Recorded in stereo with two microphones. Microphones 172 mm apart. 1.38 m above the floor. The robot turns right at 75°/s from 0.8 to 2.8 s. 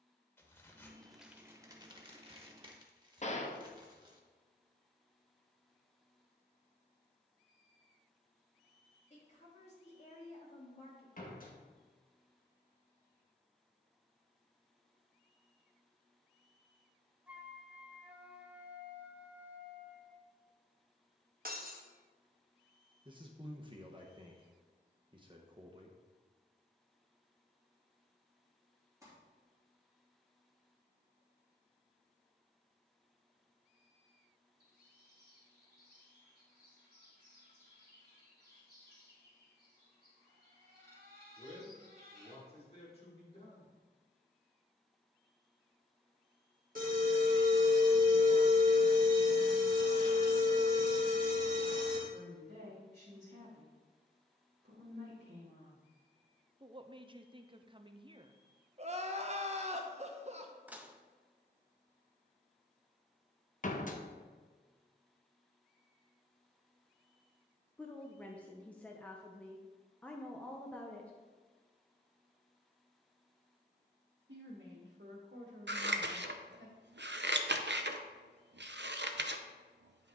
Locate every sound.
0.4 s a crack: 155° left, 1.2 m; by 4.2 s 55° right, 1.2 m
3.2 s a gunshot: 40° left (ahead or behind), 1.0 m
9.1 s a woman speaking: 35° left (ahead or behind), 3 m
11.2 s a door slam: 50° left (ahead or behind), 1.5 m
17.3 s a flute: 5° right (ahead or behind), 0.7 m
21.4 s breaking glass: 55° right (ahead or behind), 1.0 m
23.1 s a man speaking: 25° right (ahead or behind), 0.8 m
29.0 s crumpling: 15° right (ahead or behind), 3 m
34.6 s a bird: 60° right (ahead or behind), 3 m
41.4 s a man speaking: 35° left (ahead or behind), 4 m
46.8 s an alarm: 50° right (ahead or behind), 2.5 m
52.1 s a woman speaking: 60° right (ahead or behind), 2 m
56.6 s a woman speaking: 30° right (ahead or behind), 0.6 m
58.8 s crying: 35° right (ahead or behind), 0.8 m
60.7 s dishes clattering: 10° right (ahead or behind), 0.6 m
63.6 s a door slam: 45° left (ahead or behind), 0.9 m
67.8 s a woman speaking: 5° left (ahead or behind), 0.7 m
74.3 s a woman speaking: 85° right, 1.5 m
75.7 s scissors: 75° right (ahead or behind), 0.6 m